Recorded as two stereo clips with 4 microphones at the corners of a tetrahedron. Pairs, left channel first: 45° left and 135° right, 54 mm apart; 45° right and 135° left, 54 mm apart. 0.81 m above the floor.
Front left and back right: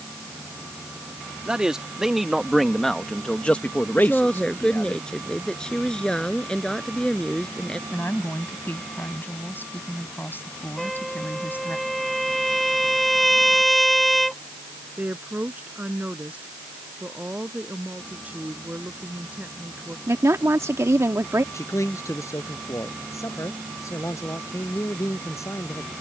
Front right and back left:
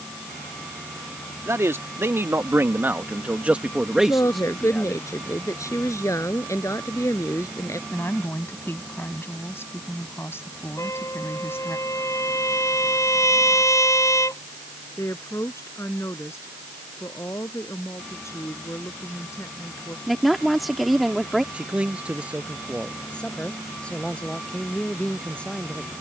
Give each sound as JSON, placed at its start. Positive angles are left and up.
{"t": 1.4, "sound": "a man speaking", "azimuth_deg": 150}
{"t": 4.0, "sound": "a woman speaking", "azimuth_deg": -30}
{"t": 7.9, "sound": "a woman speaking", "azimuth_deg": -5}
{"t": 10.8, "sound": "a trumpet", "azimuth_deg": -40}
{"t": 15.0, "sound": "a woman speaking", "azimuth_deg": -70}
{"t": 20.1, "sound": "a woman speaking", "azimuth_deg": -135}
{"t": 21.5, "sound": "a man speaking", "azimuth_deg": 65}
{"t": 23.0, "sound": "a man speaking", "azimuth_deg": 25}